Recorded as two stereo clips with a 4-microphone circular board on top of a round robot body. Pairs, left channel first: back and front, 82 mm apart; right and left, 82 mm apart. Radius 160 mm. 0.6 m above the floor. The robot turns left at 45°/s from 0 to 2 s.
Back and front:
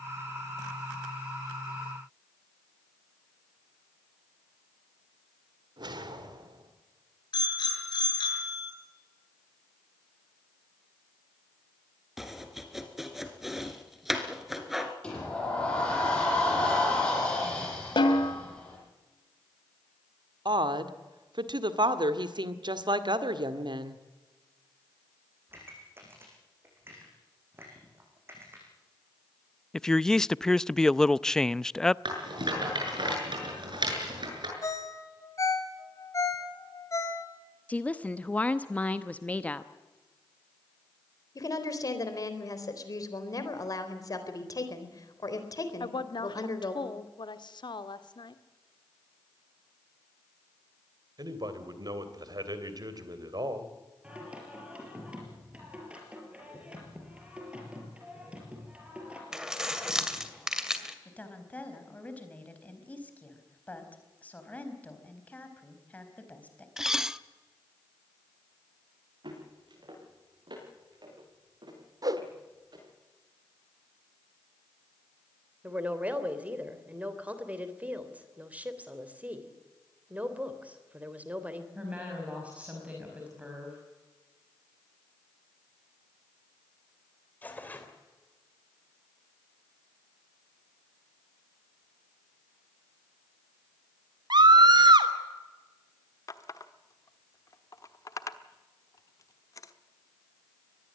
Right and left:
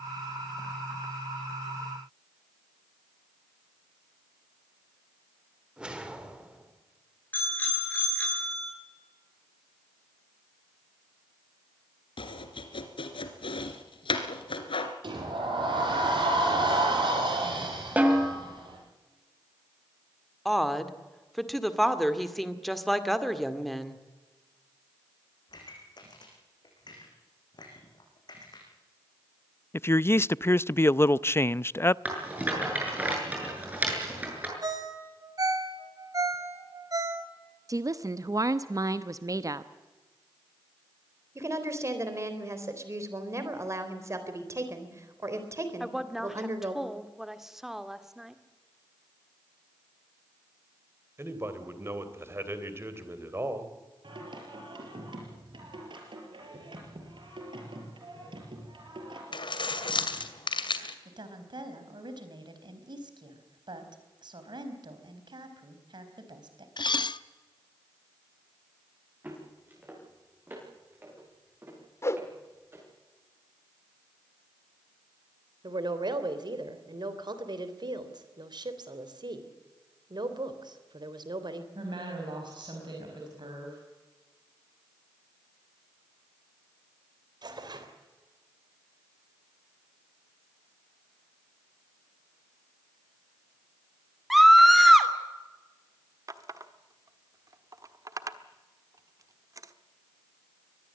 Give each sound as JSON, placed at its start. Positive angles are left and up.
{"t": 5.8, "sound": "a whoosh", "azimuth_deg": 10, "distance_m": 3.0}
{"t": 7.3, "sound": "a bicycle bell", "azimuth_deg": -160, "distance_m": 8.5}
{"t": 12.2, "sound": "chopping", "azimuth_deg": -90, "distance_m": 1.7}
{"t": 15.0, "sound": "a sliding door", "azimuth_deg": 100, "distance_m": 7.5}
{"t": 18.0, "sound": "a snare drum", "azimuth_deg": 160, "distance_m": 2.5}
{"t": 20.4, "sound": "a woman speaking", "azimuth_deg": 0, "distance_m": 1.9}
{"t": 25.5, "sound": "a pop", "azimuth_deg": -65, "distance_m": 7.0}
{"t": 29.7, "sound": "a man speaking", "azimuth_deg": -105, "distance_m": 0.6}
{"t": 32.0, "sound": "a rattle", "azimuth_deg": 20, "distance_m": 7.5}
{"t": 34.6, "sound": "a ringtone", "azimuth_deg": 130, "distance_m": 4.0}
{"t": 37.7, "sound": "a woman speaking", "azimuth_deg": 115, "distance_m": 1.0}
{"t": 41.4, "sound": "a woman speaking", "azimuth_deg": 140, "distance_m": 4.0}
{"t": 45.8, "sound": "a woman speaking", "azimuth_deg": 175, "distance_m": 1.7}
{"t": 51.2, "sound": "a man speaking", "azimuth_deg": 30, "distance_m": 3.0}
{"t": 54.0, "sound": "singing", "azimuth_deg": 75, "distance_m": 5.5}
{"t": 59.3, "sound": "keys jangling", "azimuth_deg": -85, "distance_m": 2.5}
{"t": 61.0, "sound": "a woman speaking", "azimuth_deg": 110, "distance_m": 4.5}
{"t": 66.8, "sound": "dishes clattering", "azimuth_deg": -85, "distance_m": 1.0}
{"t": 69.2, "sound": "footsteps", "azimuth_deg": 20, "distance_m": 10.0}
{"t": 72.0, "sound": "a whoosh", "azimuth_deg": -35, "distance_m": 1.8}
{"t": 75.6, "sound": "a woman speaking", "azimuth_deg": 70, "distance_m": 3.5}
{"t": 81.8, "sound": "a woman speaking", "azimuth_deg": 75, "distance_m": 5.5}
{"t": 87.4, "sound": "tearing paper", "azimuth_deg": 110, "distance_m": 3.5}
{"t": 94.3, "sound": "a scream", "azimuth_deg": 0, "distance_m": 3.0}
{"t": 96.3, "sound": "a running tap", "azimuth_deg": 135, "distance_m": 1.4}